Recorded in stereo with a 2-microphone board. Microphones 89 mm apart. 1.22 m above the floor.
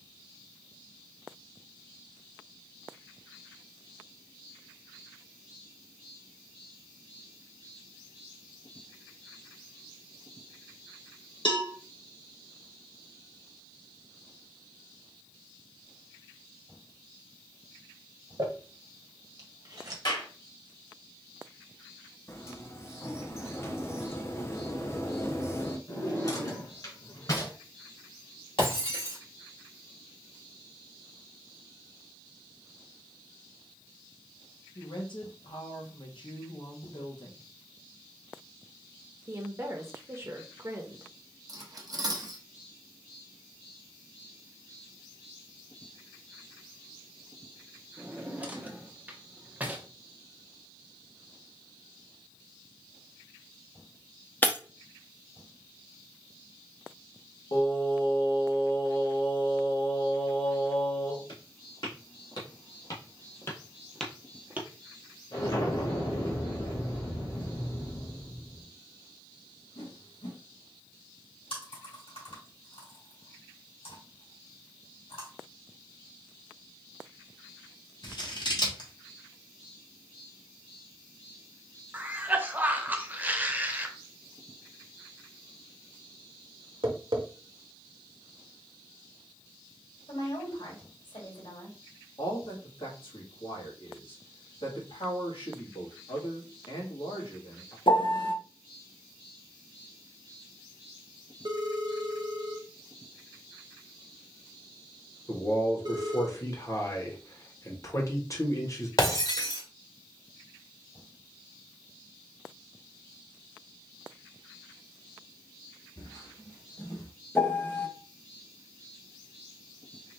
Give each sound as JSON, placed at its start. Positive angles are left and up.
{"t": 11.4, "sound": "a cowbell", "side_deg": 70, "distance_m": 1.0}
{"t": 18.4, "sound": "crumpling", "side_deg": -45, "distance_m": 1.2}
{"t": 20.1, "sound": "a clap", "side_deg": 60, "distance_m": 1.7}
{"t": 22.3, "sound": "a sliding door", "side_deg": 30, "distance_m": 0.5}
{"t": 25.9, "sound": "a drawer", "side_deg": 45, "distance_m": 1.9}
{"t": 28.6, "sound": "breaking glass", "side_deg": 85, "distance_m": 2.0}
{"t": 34.8, "sound": "a woman speaking", "side_deg": 65, "distance_m": 1.2}
{"t": 39.3, "sound": "a woman speaking", "side_deg": -30, "distance_m": 0.8}
{"t": 41.5, "sound": "cutlery clinking", "side_deg": -45, "distance_m": 0.8}
{"t": 48.0, "sound": "a drawer", "side_deg": -20, "distance_m": 0.8}
{"t": 54.4, "sound": "breaking glass", "side_deg": 20, "distance_m": 0.7}
{"t": 57.5, "sound": "singing", "side_deg": 80, "distance_m": 1.5}
{"t": 61.3, "sound": "footsteps", "side_deg": 65, "distance_m": 3.0}
{"t": 65.3, "sound": "an explosion", "side_deg": 55, "distance_m": 1.5}
{"t": 69.8, "sound": "a whoosh", "side_deg": 70, "distance_m": 1.8}
{"t": 71.5, "sound": "chewing", "side_deg": 80, "distance_m": 3.0}
{"t": 78.0, "sound": "scissors", "side_deg": 55, "distance_m": 1.3}
{"t": 81.9, "sound": "a cough", "side_deg": -20, "distance_m": 0.9}
{"t": 86.8, "sound": "tapping", "side_deg": -70, "distance_m": 1.0}
{"t": 90.1, "sound": "a woman speaking", "side_deg": 80, "distance_m": 3.0}
{"t": 92.2, "sound": "a man speaking", "side_deg": 85, "distance_m": 2.0}
{"t": 97.9, "sound": "a piano", "side_deg": 70, "distance_m": 0.8}
{"t": 101.5, "sound": "a phone ringing", "side_deg": -55, "distance_m": 0.7}
{"t": 105.3, "sound": "a man speaking", "side_deg": 40, "distance_m": 1.2}
{"t": 109.0, "sound": "breaking glass", "side_deg": 55, "distance_m": 1.7}
{"t": 116.0, "sound": "footsteps", "side_deg": 45, "distance_m": 1.6}
{"t": 117.3, "sound": "a piano", "side_deg": 25, "distance_m": 0.8}